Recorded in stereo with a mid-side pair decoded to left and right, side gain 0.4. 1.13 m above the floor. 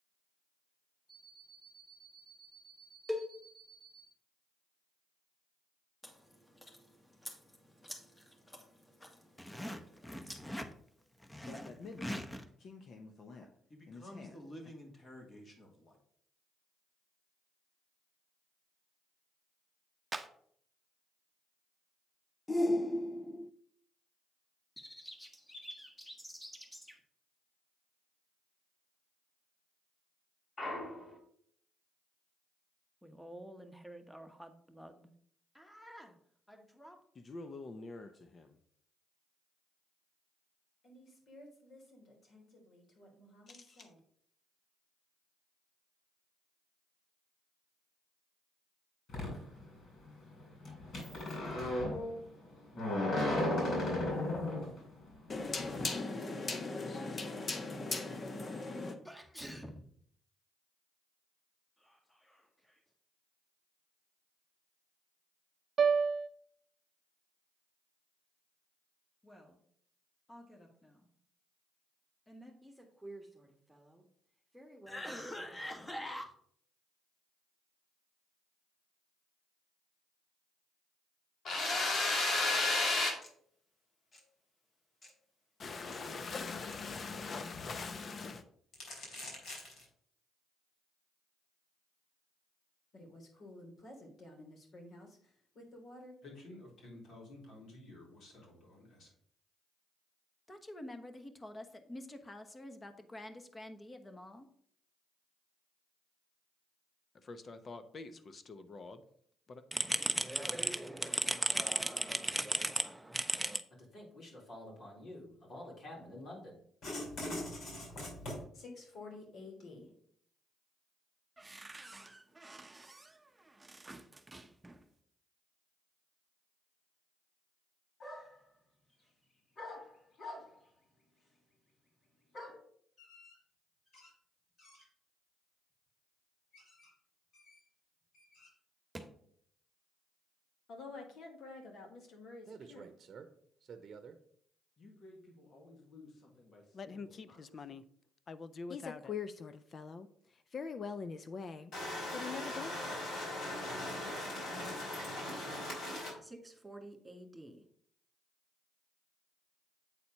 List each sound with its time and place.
1.1 s an alarm clock: 60° left, 4.5 m
3.1 s a cowbell: 10° right, 1.0 m
6.0 s chewing: 20° left, 2.0 m
9.4 s a zipper: 10° left, 0.9 m
11.5 s a man speaking: 60° left, 1.0 m
13.7 s a man speaking: 35° left, 2.5 m
20.1 s a clap: 20° right, 0.8 m
22.5 s a shout: 20° left, 0.5 m
24.8 s a bird: 15° left, 1.6 m
30.6 s a clunk: 45° left, 3.5 m
33.0 s a woman speaking: straight ahead, 1.1 m
35.5 s a woman speaking: 10° left, 1.9 m
37.1 s a man speaking: 40° left, 0.7 m
40.8 s a woman speaking: 55° left, 3.5 m
43.5 s a camera shutter: 45° left, 1.0 m
49.1 s a door slam: 60° left, 4.5 m
55.3 s knocking: 40° left, 1.1 m
59.0 s a sneeze: straight ahead, 1.3 m
61.8 s whispering: 15° left, 1.7 m
65.8 s a piano: 55° right, 0.6 m
69.2 s a woman speaking: 25° left, 1.7 m
72.6 s a woman speaking: 5° right, 1.6 m
74.9 s a cough: 15° left, 1.6 m
81.5 s a drill: 60° left, 2 m
83.2 s ticking: 40° left, 2.5 m
85.6 s breathing: 45° left, 0.7 m
88.7 s crumpling: 70° left, 5.5 m
92.9 s a woman speaking: 60° left, 3.5 m
96.2 s a man speaking: 65° left, 4 m
100.5 s a woman speaking: 25° left, 1.2 m
107.2 s a man speaking: 45° left, 0.9 m
109.7 s a bell: 10° right, 0.6 m
113.7 s a man speaking: 60° left, 4 m
116.8 s writing: 65° left, 5 m
118.5 s a woman speaking: 65° left, 3 m
121.4 s a cupboard door: 20° right, 0.8 m
128.0 s a dog barking: 50° left, 3.5 m
133.0 s a squeak: 65° left, 5 m
138.9 s a thud: 20° right, 1.3 m
140.7 s a woman speaking: 70° left, 1.9 m
142.4 s a man speaking: 50° right, 0.8 m
144.8 s a man speaking: 55° left, 2.0 m
146.7 s a man speaking: 45° left, 0.6 m
148.7 s a woman speaking: 45° left, 0.5 m
151.7 s crushing: 70° left, 5 m
156.2 s a woman speaking: 15° right, 2 m